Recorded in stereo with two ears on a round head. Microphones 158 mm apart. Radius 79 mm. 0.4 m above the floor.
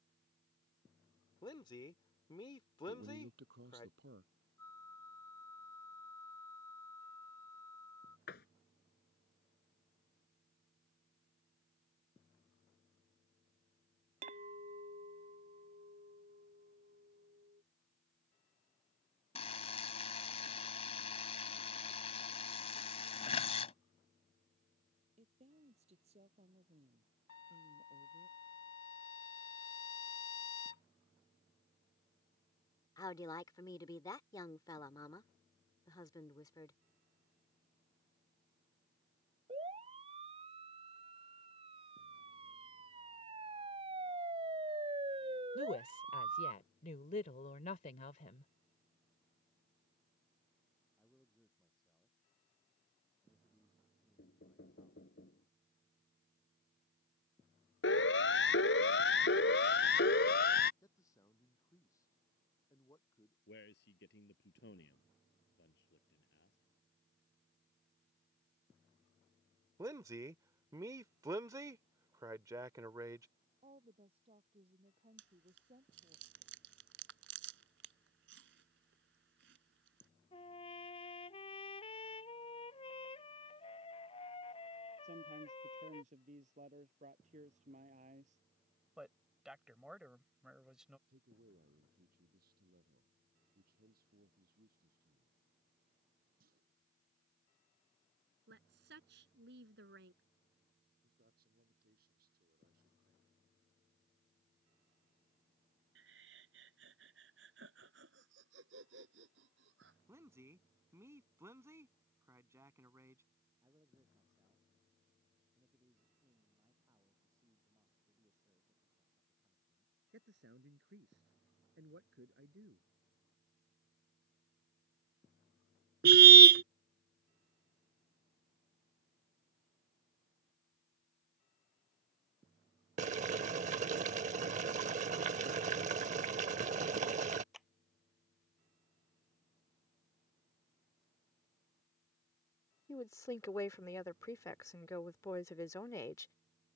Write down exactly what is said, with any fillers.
Flimsy? Me, flimsy? They looked across cried... the park. It balanced itself on the rim, leaning over. How'd you like for me to be that young fella, Mama? The husband whispered. Louis, as yet, knew little or nothing of him. I will exert myself. If it is in my power. Let the sound increase. And what could... Where is he getting the plutonium? Von Schlichten asked. Flimsy? Me, flimsy? Cried Jack in a rage. All the best doctors in the country were sent for. Sometimes the terms of these letters brought tears to my eyes. But Doctor Mortimer was no... Take away, I entreat you, this stiletto, which henceforth is useless to you. Let such leave the rank. We've got some limitations to it, I should think. Flimsy? Me, flimsy? Cried Jack in a rage. I will exert myself, and if it is in my power to soothe the monster, be assured that he shall suffer punishment. Yet the sound increased, and what could I do? He would slink away from the other prefects and go with boys of his own age.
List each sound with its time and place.
1.4 s a man speaking: 25° left (ahead or behind)
2.9 s a man speaking: 70° right (ahead or behind)
4.6 s a flute: 15° left (ahead or behind)
8.3 s a door slam: 60° left (ahead or behind)
14.2 s a clink: 45° right (ahead or behind)
19.4 s a buzzer: 35° left (ahead or behind)
25.2 s a woman speaking: 35° right (ahead or behind)
27.3 s a trumpet: 85° left
33.0 s a woman speaking: 20° left (ahead or behind)
39.5 s a siren: 35° right (ahead or behind); by 46.5 s 30° right (ahead or behind)
45.5 s a woman speaking: 45° left (ahead or behind)
51.0 s a man speaking: centre (ahead or behind)
54.2 s knocking: 60° left (ahead or behind)
57.8 s a siren: 70° left (ahead or behind); by 60.7 s 55° left (ahead or behind)
60.8 s a man speaking: 20° left (ahead or behind)
63.5 s a man speaking: 65° left (ahead or behind)
69.8 s a man speaking: 20° right (ahead or behind)
73.6 s a woman speaking: 35° right (ahead or behind)
75.2 s chewing: 75° right (ahead or behind)
80.3 s a trumpet: 30° left (ahead or behind)
85.0 s a man speaking: 40° right (ahead or behind)
89.0 s a man speaking: 5° right (ahead or behind)
91.1 s a man speaking: 55° right (ahead or behind)
96.4 s a clunk: 50° right (ahead or behind)
98.5 s a woman speaking: 70° right (ahead or behind)
101.0 s a man speaking: 55° right (ahead or behind)
106.0 s laughter: 75° right (ahead or behind)
110.1 s a man speaking: 15° right (ahead or behind)
113.6 s a man speaking: 15° right (ahead or behind)
120.1 s a man speaking: 70° right (ahead or behind)
126.0 s a car horn: 65° right (ahead or behind)
133.0 s boiling: 40° right (ahead or behind)
137.5 s a clap: centre (ahead or behind)
142.9 s a woman speaking: 20° left (ahead or behind)